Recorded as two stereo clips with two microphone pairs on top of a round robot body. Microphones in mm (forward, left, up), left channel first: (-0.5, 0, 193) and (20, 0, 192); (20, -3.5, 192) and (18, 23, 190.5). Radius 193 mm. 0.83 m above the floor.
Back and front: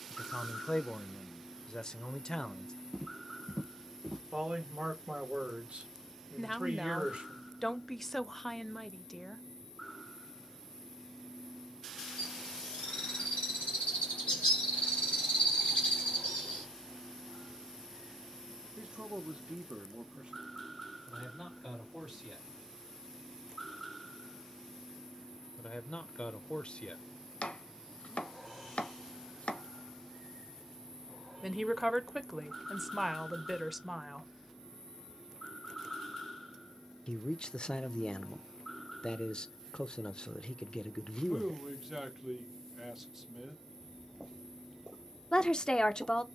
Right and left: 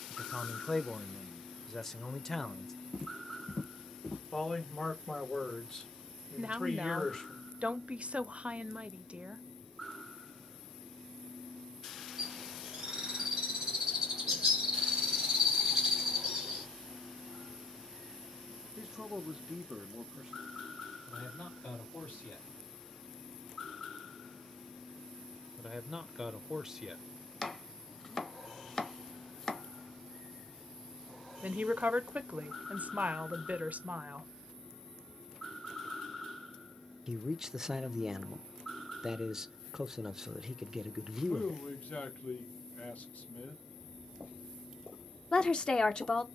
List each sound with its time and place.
0.1 s a man speaking: 160° right, 0.8 m
2.9 s footsteps: 150° left, 0.9 m; by 4.2 s 105° right, 1.3 m
4.3 s a man speaking: 20° right, 1.5 m
6.4 s a woman speaking: 100° left, 0.6 m
12.2 s a bird: straight behind, 0.6 m
18.8 s a man speaking: 25° left, 0.7 m
21.1 s a man speaking: 80° right, 2.5 m
25.6 s a man speaking: 165° left, 0.5 m
27.4 s chopping: 160° right, 0.7 m
31.4 s a woman speaking: 80° left, 0.7 m
37.1 s a man speaking: 155° left, 0.5 m
41.3 s a man speaking: 70° right, 1.1 m
43.8 s footsteps: 125° left, 0.9 m; by 46.1 s 15° right, 1.3 m
45.3 s a woman speaking: 135° right, 0.6 m